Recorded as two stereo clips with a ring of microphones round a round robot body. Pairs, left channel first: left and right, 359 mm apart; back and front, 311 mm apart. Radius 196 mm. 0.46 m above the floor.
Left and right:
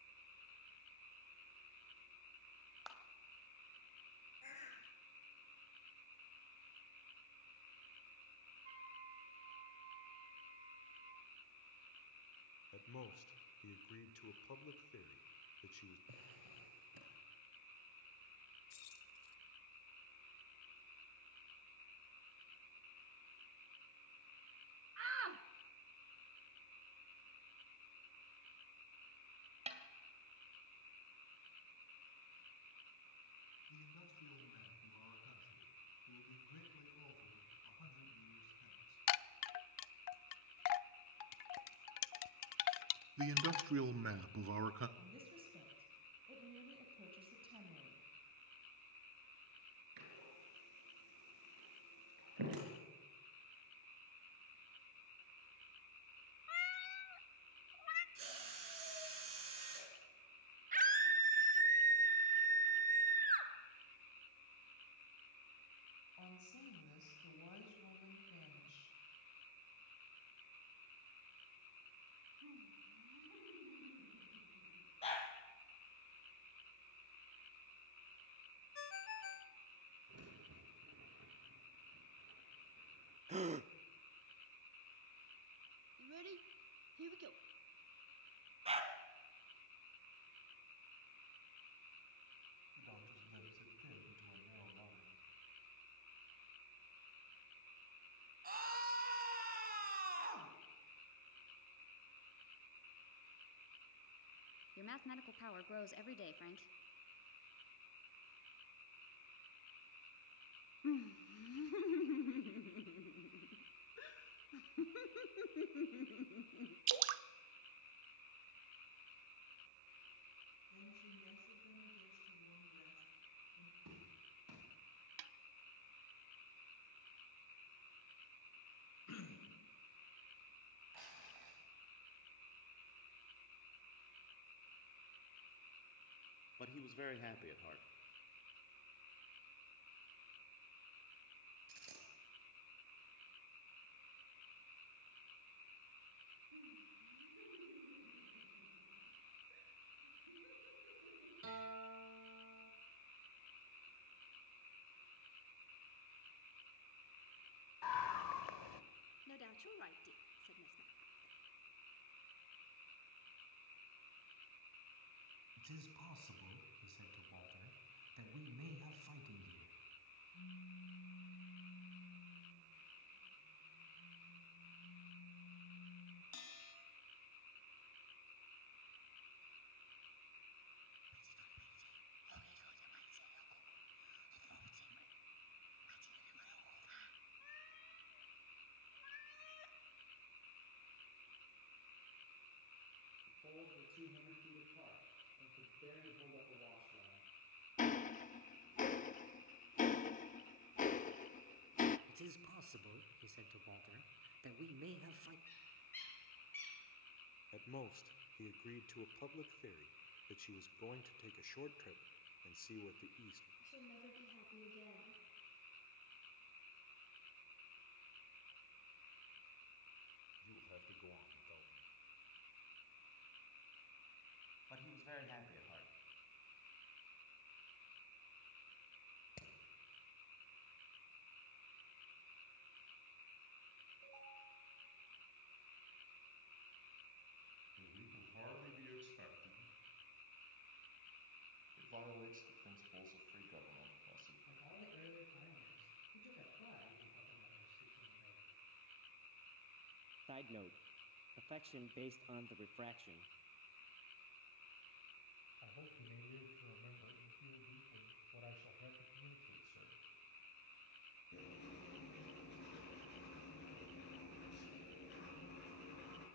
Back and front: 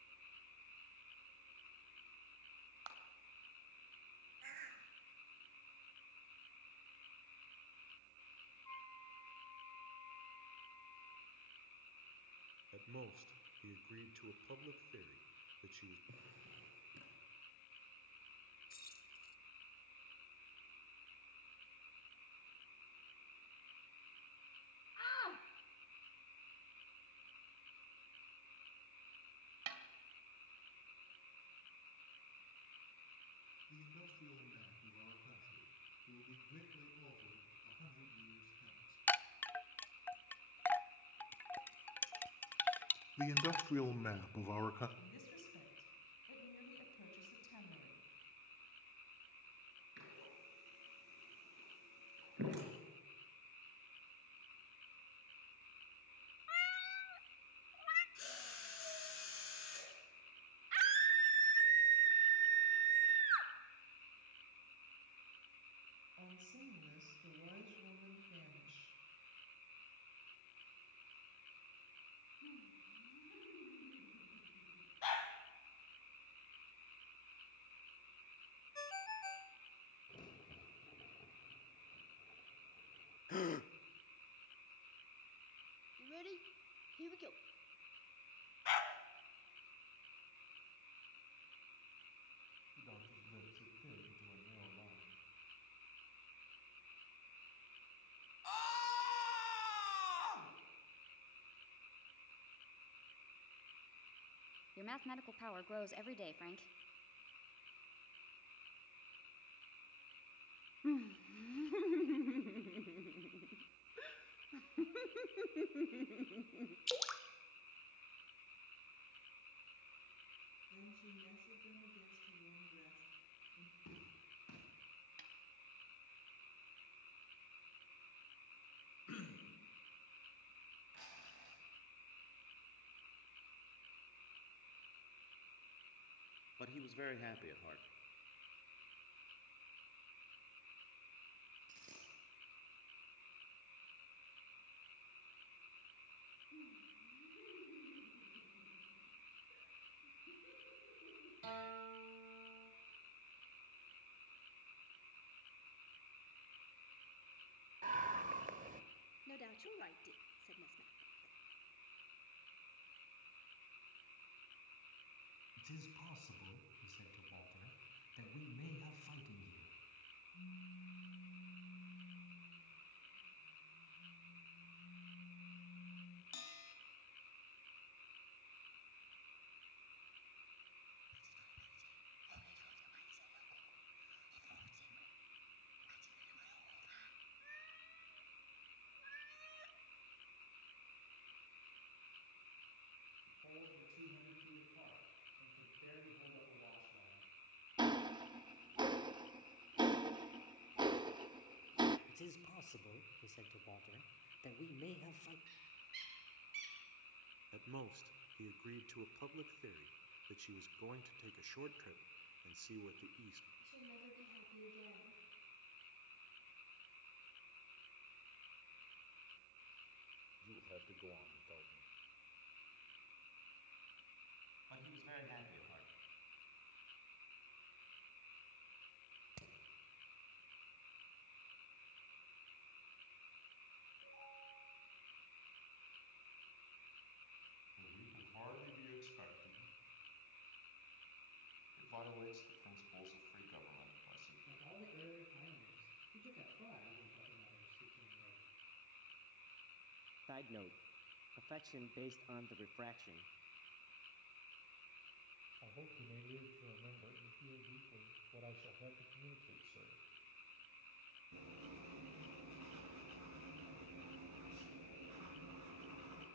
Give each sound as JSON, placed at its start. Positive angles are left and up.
{"t": 2.9, "sound": "a clap", "azimuth_deg": 0, "distance_m": 3.0}
{"t": 4.4, "sound": "a bird", "azimuth_deg": 15, "distance_m": 2.5}
{"t": 8.7, "sound": "a flute", "azimuth_deg": -100, "distance_m": 8.5}
{"t": 12.7, "sound": "a man speaking", "azimuth_deg": 45, "distance_m": 1.6}
{"t": 16.1, "sound": "a drawer", "azimuth_deg": -60, "distance_m": 4.5}
{"t": 18.7, "sound": "keys jangling", "azimuth_deg": 120, "distance_m": 1.3}
{"t": 25.0, "sound": "a shout", "azimuth_deg": -110, "distance_m": 1.1}
{"t": 29.7, "sound": "a snare drum", "azimuth_deg": -15, "distance_m": 2.5}
{"t": 33.7, "sound": "a man speaking", "azimuth_deg": 120, "distance_m": 5.5}
{"t": 39.1, "sound": "a chime", "azimuth_deg": 95, "distance_m": 0.7}
{"t": 43.2, "sound": "a man speaking", "azimuth_deg": -100, "distance_m": 1.2}
{"t": 45.0, "sound": "a woman speaking", "azimuth_deg": -165, "distance_m": 4.5}
{"t": 50.0, "sound": "a door slam", "azimuth_deg": -60, "distance_m": 7.0}
{"t": 56.5, "sound": "a cat meowing", "azimuth_deg": 135, "distance_m": 0.6}
{"t": 58.1, "sound": "a drill", "azimuth_deg": -125, "distance_m": 6.0}
{"t": 60.7, "sound": "a scream", "azimuth_deg": -20, "distance_m": 3.0}
{"t": 66.2, "sound": "a woman speaking", "azimuth_deg": 50, "distance_m": 3.5}
{"t": 72.4, "sound": "laughter", "azimuth_deg": -130, "distance_m": 4.5}
{"t": 75.0, "sound": "a dog barking", "azimuth_deg": 165, "distance_m": 5.0}
{"t": 78.8, "sound": "a ringtone", "azimuth_deg": 110, "distance_m": 0.8}
{"t": 80.1, "sound": "a crack", "azimuth_deg": -110, "distance_m": 1.5}
{"t": 83.3, "sound": "a gasp", "azimuth_deg": -145, "distance_m": 0.6}
{"t": 86.0, "sound": "a child speaking", "azimuth_deg": -90, "distance_m": 1.0}
{"t": 88.7, "sound": "a dog barking", "azimuth_deg": -165, "distance_m": 2.0}
{"t": 92.8, "sound": "a man speaking", "azimuth_deg": -100, "distance_m": 4.5}
{"t": 98.4, "sound": "a scream", "azimuth_deg": -155, "distance_m": 4.0}
{"t": 104.8, "sound": "a woman speaking", "azimuth_deg": 95, "distance_m": 1.1}
{"t": 110.8, "sound": "laughter", "azimuth_deg": 95, "distance_m": 1.4}
{"t": 116.9, "sound": "dripping", "azimuth_deg": -90, "distance_m": 0.9}
{"t": 120.7, "sound": "a woman speaking", "azimuth_deg": 115, "distance_m": 6.0}
{"t": 123.8, "sound": "footsteps", "azimuth_deg": -130, "distance_m": 9.0}
{"t": 125.2, "sound": "a snare drum", "azimuth_deg": -70, "distance_m": 0.7}
{"t": 129.1, "sound": "throat clearing", "azimuth_deg": 140, "distance_m": 3.5}
{"t": 130.9, "sound": "crumpling", "azimuth_deg": -60, "distance_m": 9.0}
{"t": 136.6, "sound": "a man speaking", "azimuth_deg": 140, "distance_m": 1.6}
{"t": 141.7, "sound": "a dropped coin", "azimuth_deg": -70, "distance_m": 4.5}
{"t": 146.5, "sound": "laughter", "azimuth_deg": -110, "distance_m": 7.5}
{"t": 151.4, "sound": "a guitar", "azimuth_deg": -35, "distance_m": 5.5}
{"t": 157.8, "sound": "a scream", "azimuth_deg": 65, "distance_m": 1.9}
{"t": 159.3, "sound": "a woman speaking", "azimuth_deg": 130, "distance_m": 1.5}
{"t": 165.6, "sound": "a man speaking", "azimuth_deg": -135, "distance_m": 3.5}
{"t": 170.3, "sound": "a pop", "azimuth_deg": 135, "distance_m": 1.8}
{"t": 176.3, "sound": "a bell", "azimuth_deg": 140, "distance_m": 4.0}
{"t": 181.1, "sound": "whispering", "azimuth_deg": -45, "distance_m": 1.2}
{"t": 187.4, "sound": "a cat meowing", "azimuth_deg": 60, "distance_m": 1.8}
{"t": 193.3, "sound": "a man speaking", "azimuth_deg": -15, "distance_m": 9.5}
{"t": 197.8, "sound": "ticking", "azimuth_deg": 55, "distance_m": 0.6}
{"t": 202.1, "sound": "a man speaking", "azimuth_deg": -125, "distance_m": 1.5}
{"t": 205.5, "sound": "a bird", "azimuth_deg": 5, "distance_m": 8.5}
{"t": 207.5, "sound": "a man speaking", "azimuth_deg": 30, "distance_m": 1.2}
{"t": 213.6, "sound": "a woman speaking", "azimuth_deg": 20, "distance_m": 9.0}
{"t": 220.4, "sound": "a man speaking", "azimuth_deg": 75, "distance_m": 2.0}
{"t": 224.7, "sound": "a man speaking", "azimuth_deg": 5, "distance_m": 4.5}
{"t": 229.4, "sound": "hammering", "azimuth_deg": 25, "distance_m": 2.5}
{"t": 234.0, "sound": "a ringtone", "azimuth_deg": -60, "distance_m": 8.5}
{"t": 237.8, "sound": "a man speaking", "azimuth_deg": -150, "distance_m": 5.0}
{"t": 241.8, "sound": "a man speaking", "azimuth_deg": -155, "distance_m": 3.5}
{"t": 244.5, "sound": "a man speaking", "azimuth_deg": 75, "distance_m": 7.0}
{"t": 250.3, "sound": "a man speaking", "azimuth_deg": -50, "distance_m": 0.7}
{"t": 255.6, "sound": "a man speaking", "azimuth_deg": 70, "distance_m": 3.0}
{"t": 261.3, "sound": "writing", "azimuth_deg": 25, "distance_m": 7.0}